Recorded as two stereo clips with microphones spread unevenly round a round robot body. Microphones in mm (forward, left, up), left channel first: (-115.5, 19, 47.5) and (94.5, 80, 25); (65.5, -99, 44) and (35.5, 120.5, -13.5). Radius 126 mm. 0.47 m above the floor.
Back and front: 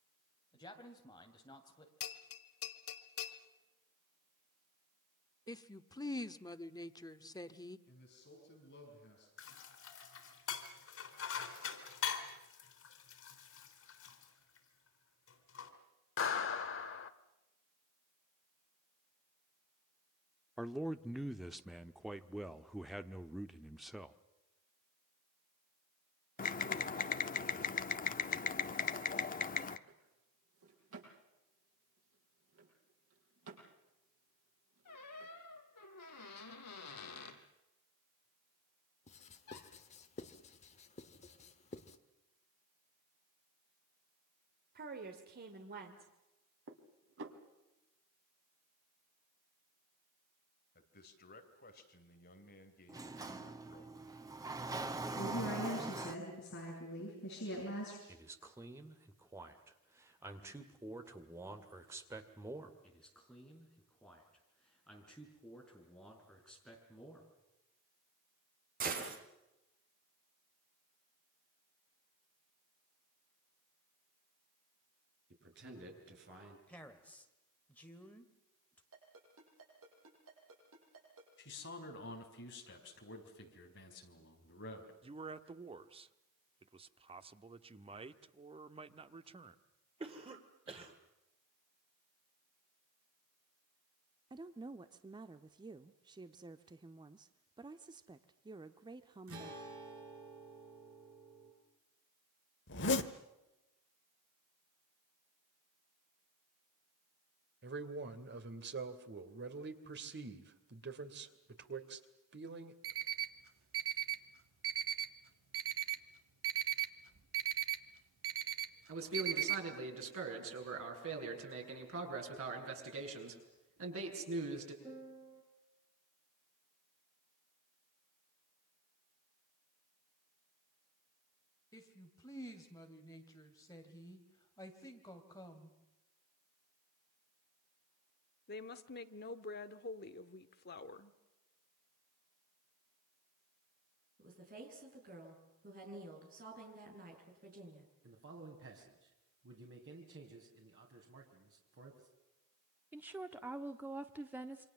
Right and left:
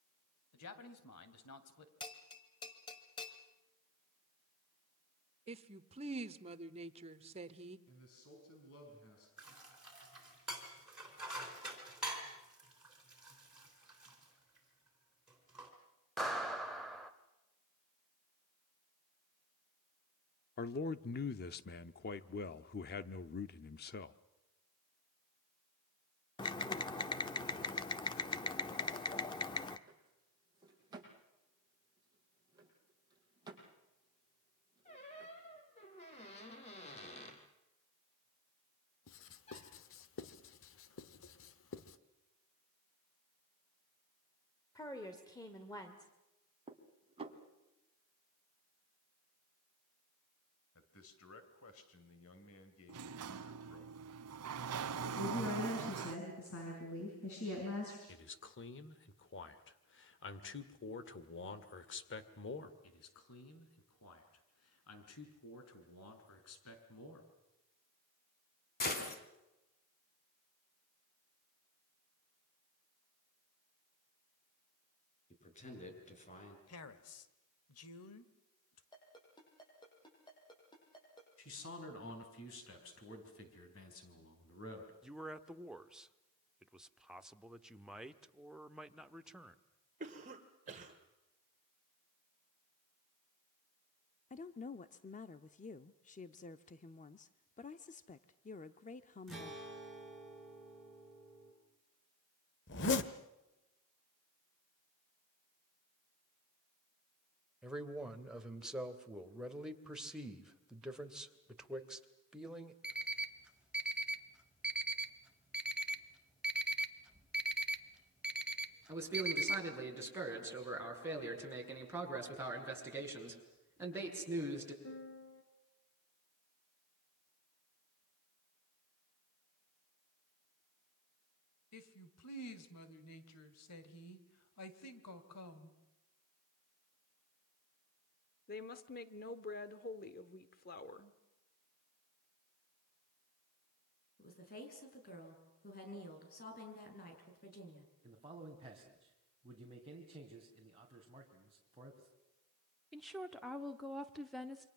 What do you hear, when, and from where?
0.5 s a man speaking: 90° right, 3 m
2.0 s a bell: 160° right, 1.7 m
5.5 s a woman speaking: 125° left, 1.1 m
7.9 s a man speaking: 120° right, 5.5 m
9.4 s dishes clattering: 175° right, 3.5 m
16.2 s a clap: straight behind, 1.4 m
20.6 s a man speaking: 65° right, 0.9 m
26.4 s typing on a keyboard: 160° right, 0.9 m
29.9 s a drawer: 25° left, 7 m
34.9 s a squeak: 145° right, 2.5 m
39.1 s writing: 110° right, 1.3 m
44.8 s a woman speaking: straight ahead, 2 m
46.7 s dishes clattering: 35° left, 2.5 m
50.8 s a man speaking: 115° right, 3 m
52.9 s a sliding door: 90° left, 1.1 m
55.2 s a woman speaking: 125° right, 5.5 m
58.1 s a man speaking: 55° right, 2 m
62.8 s a man speaking: 75° right, 4.5 m
68.8 s a gunshot: 35° right, 4 m
75.3 s a man speaking: 25° right, 7 m
76.7 s a man speaking: 80° right, 1.9 m
78.9 s a ringtone: 15° right, 8.5 m
81.4 s a man speaking: 125° right, 4.5 m
85.0 s a man speaking: 35° left, 1.1 m
90.0 s a cough: 70° left, 2 m
94.3 s a woman speaking: 30° right, 0.8 m
99.3 s a guitar: 10° left, 6.5 m
102.7 s a zipper: 130° right, 1.4 m
107.6 s a man speaking: 20° left, 2.5 m
112.8 s an alarm clock: 15° left, 1.5 m
118.9 s a man speaking: 20° left, 7 m
124.8 s a piano: 65° right, 3 m
131.7 s a woman speaking: 85° right, 2.5 m
138.5 s a woman speaking: 135° right, 1.3 m
144.2 s a woman speaking: 35° right, 6 m
148.0 s a man speaking: 35° left, 3 m
152.9 s a woman speaking: 55° left, 1.2 m